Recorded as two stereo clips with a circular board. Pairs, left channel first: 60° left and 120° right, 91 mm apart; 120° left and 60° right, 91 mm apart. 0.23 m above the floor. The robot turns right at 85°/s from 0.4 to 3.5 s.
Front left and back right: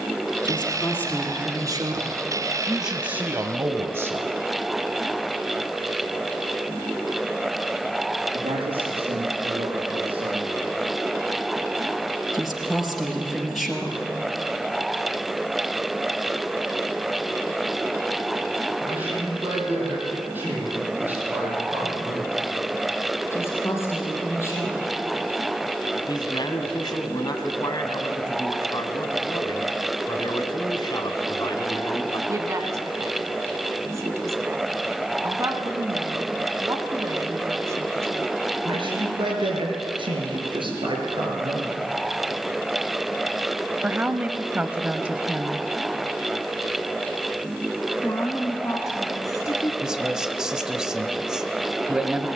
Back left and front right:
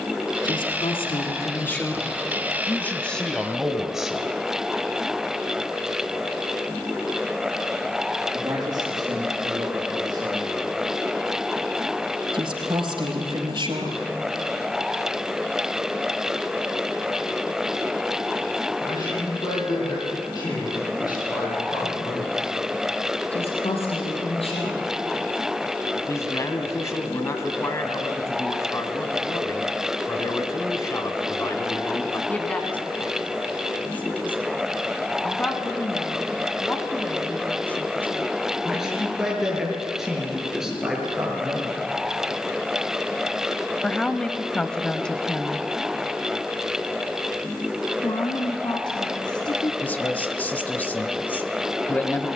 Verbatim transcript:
He's fascinating to be sure. You should see a normal side. He's fascinating to be sure. These land officials were not required, however, to do much hard work at all, for there were three shallops provided to them for kidnapped. This is bad. I thought we walked away without sympathy. I should like to have tea with this lifetime. For how make a confidant of him? Dry and bottle, sticky. This was Sister Simplice, who had never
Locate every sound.
0.4 s a woman speaking: 80° left, 4 m; by 2.2 s 125° right, 4 m
2.7 s a man speaking: 150° left, 1.1 m; by 4.3 s 140° right, 1.1 m
8.3 s a man speaking: 115° right, 6.5 m
12.3 s a woman speaking: 30° right, 4 m
18.8 s a man speaking: 170° left, 10 m
23.3 s a woman speaking: 120° left, 6.5 m
26.1 s a man speaking: 75° left, 2 m
32.3 s a woman speaking: 170° right, 2.5 m
38.6 s a man speaking: 145° right, 4.5 m
43.8 s a woman speaking: 175° right, 0.9 m
48.0 s a woman speaking: 105° left, 2 m
49.8 s a man speaking: 165° left, 1.3 m